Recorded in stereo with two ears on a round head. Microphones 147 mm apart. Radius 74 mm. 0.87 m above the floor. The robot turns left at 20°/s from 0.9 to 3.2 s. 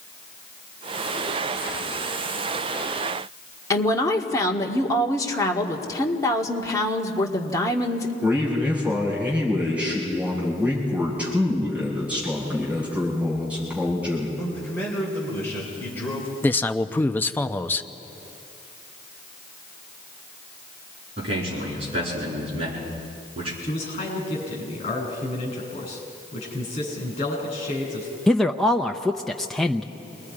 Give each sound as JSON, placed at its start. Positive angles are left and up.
{"t": 3.7, "sound": "a woman speaking", "side_deg": 20, "distance_m": 1.8}
{"t": 8.2, "sound": "a man speaking", "side_deg": -10, "distance_m": 6.5}
{"t": 14.4, "sound": "a man speaking", "side_deg": 10, "distance_m": 4.0}
{"t": 16.4, "sound": "a man speaking", "side_deg": 10, "distance_m": 0.7}
{"t": 21.2, "sound": "a man speaking", "side_deg": -40, "distance_m": 8.5}
{"t": 23.6, "sound": "a man speaking", "side_deg": 35, "distance_m": 7.5}
{"t": 28.3, "sound": "a man speaking", "side_deg": 0, "distance_m": 0.5}